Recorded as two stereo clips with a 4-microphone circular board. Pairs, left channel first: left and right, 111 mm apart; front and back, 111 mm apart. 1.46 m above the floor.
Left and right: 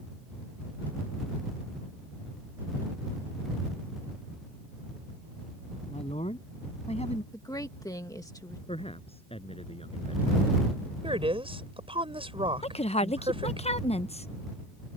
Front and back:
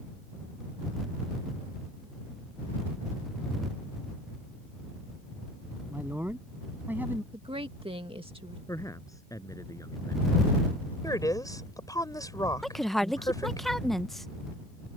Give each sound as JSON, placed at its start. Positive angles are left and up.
{"t": 5.9, "sound": "a man speaking", "azimuth_deg": 105}
{"t": 7.3, "sound": "a woman speaking", "azimuth_deg": 145}
{"t": 8.7, "sound": "a man speaking", "azimuth_deg": 60}
{"t": 11.0, "sound": "a woman speaking", "azimuth_deg": -55}
{"t": 12.6, "sound": "a woman speaking", "azimuth_deg": 90}